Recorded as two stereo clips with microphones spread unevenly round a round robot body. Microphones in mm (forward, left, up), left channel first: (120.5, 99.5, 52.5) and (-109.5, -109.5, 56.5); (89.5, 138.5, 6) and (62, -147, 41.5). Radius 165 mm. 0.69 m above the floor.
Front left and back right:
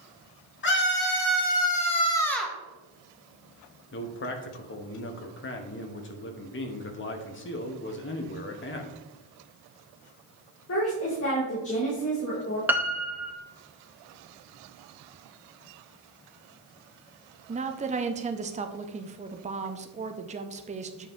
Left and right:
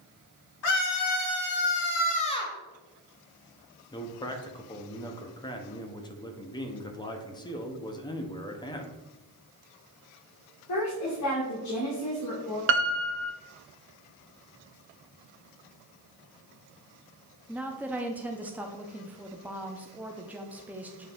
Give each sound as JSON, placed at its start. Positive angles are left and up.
{"t": 0.6, "sound": "a scream", "azimuth_deg": 90, "distance_m": 2.5}
{"t": 3.9, "sound": "a man speaking", "azimuth_deg": 30, "distance_m": 0.9}
{"t": 10.7, "sound": "a woman speaking", "azimuth_deg": 85, "distance_m": 2.0}
{"t": 12.7, "sound": "a piano", "azimuth_deg": -55, "distance_m": 0.7}
{"t": 17.5, "sound": "a woman speaking", "azimuth_deg": 175, "distance_m": 0.6}